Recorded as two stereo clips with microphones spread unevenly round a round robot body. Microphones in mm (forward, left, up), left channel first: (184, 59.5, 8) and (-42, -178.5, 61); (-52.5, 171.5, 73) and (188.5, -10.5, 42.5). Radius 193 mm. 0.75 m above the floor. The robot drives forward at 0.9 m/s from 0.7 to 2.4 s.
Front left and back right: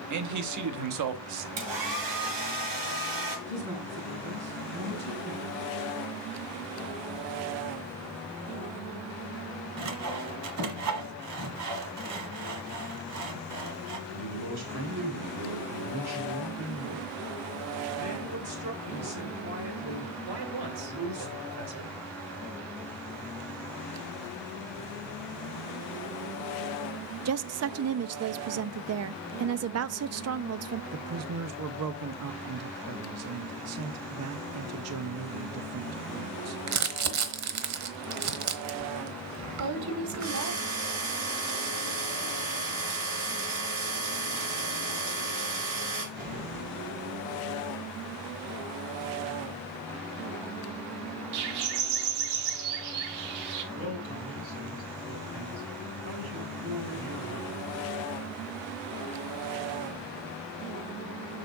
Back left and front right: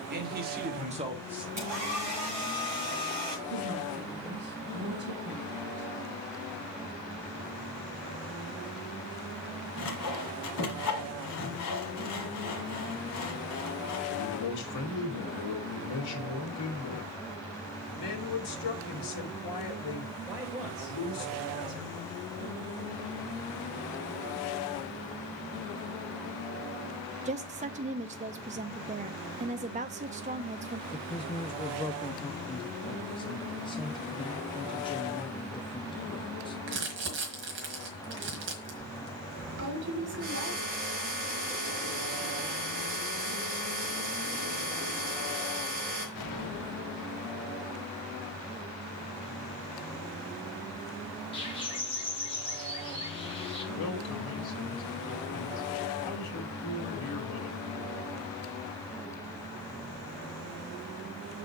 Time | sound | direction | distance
0.1 | a man speaking | 95° right | 1.2 m
1.6 | a hair dryer | 110° right | 6 m
3.5 | a woman speaking | 125° right | 5.5 m
9.8 | sawing | 170° right | 1.1 m
14.1 | a man speaking | 175° left | 3.5 m
17.9 | a woman speaking | 170° left | 3 m
20.3 | a man speaking | 125° right | 2.5 m
27.2 | a woman speaking | 90° right | 0.5 m
30.9 | a man speaking | 145° right | 0.5 m
36.7 | crumpling | 100° right | 1.3 m
40.2 | a drill | 100° right | 4.5 m
46.1 | an explosion | 155° left | 1.8 m
51.3 | a bird | 140° right | 1.4 m
53.7 | a man speaking | 165° left | 3 m